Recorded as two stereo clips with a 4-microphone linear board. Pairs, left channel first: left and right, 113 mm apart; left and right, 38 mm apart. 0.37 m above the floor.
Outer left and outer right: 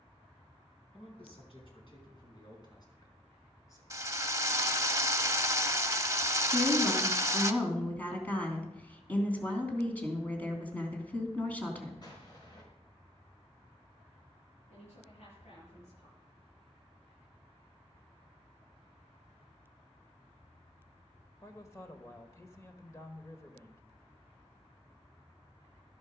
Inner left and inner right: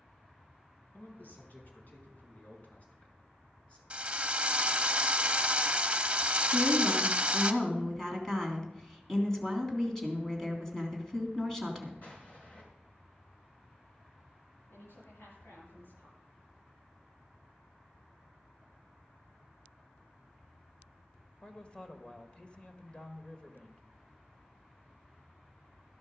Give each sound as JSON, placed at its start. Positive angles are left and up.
{"t": 0.9, "sound": "a man speaking", "side_deg": 60, "distance_m": 4.0}
{"t": 3.9, "sound": "a drill", "side_deg": -30, "distance_m": 0.8}
{"t": 6.5, "sound": "a woman speaking", "side_deg": 15, "distance_m": 3.0}
{"t": 12.0, "sound": "an explosion", "side_deg": 40, "distance_m": 5.0}
{"t": 14.7, "sound": "a woman speaking", "side_deg": 80, "distance_m": 8.5}
{"t": 21.4, "sound": "a man speaking", "side_deg": 25, "distance_m": 1.5}